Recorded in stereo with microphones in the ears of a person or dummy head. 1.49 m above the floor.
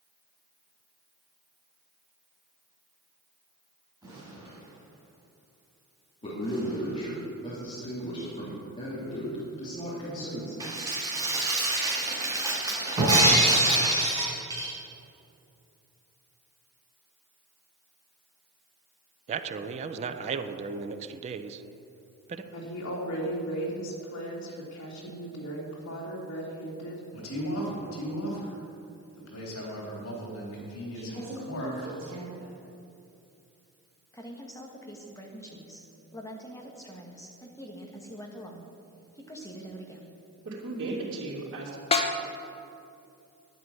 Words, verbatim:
But real literature, as distinguished from anecdote, is not consensus. Naturally, I was not idle during the next few days, but... Had he already laid his plans for catching the daring plotter red-handed? What do you offer? What do you offer? The place, however, muffled and convenient and warm. Cutting himself a piece of bread and cheese, lamenting at its dryness, and eating it as he went along, he proceeded out again. But who gave it to you?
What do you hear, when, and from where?
4.0 s an explosion: 10° right (ahead or behind), 4.5 m
6.2 s a man speaking: 25° left (ahead or behind), 3 m
10.6 s dishes clattering: 15° right (ahead or behind), 2 m
13.0 s breaking glass: 15° right (ahead or behind), 4 m
19.3 s a man speaking: 40° right (ahead or behind), 0.9 m
22.5 s a woman speaking: 85° left, 3 m
27.1 s a man speaking: 90° left, 3.5 m
30.9 s a woman speaking: 30° right (ahead or behind), 5 m
34.1 s a woman speaking: 15° left (ahead or behind), 1.5 m
40.5 s a woman speaking: 75° right (ahead or behind), 3 m
41.9 s a snare drum: 30° left (ahead or behind), 0.8 m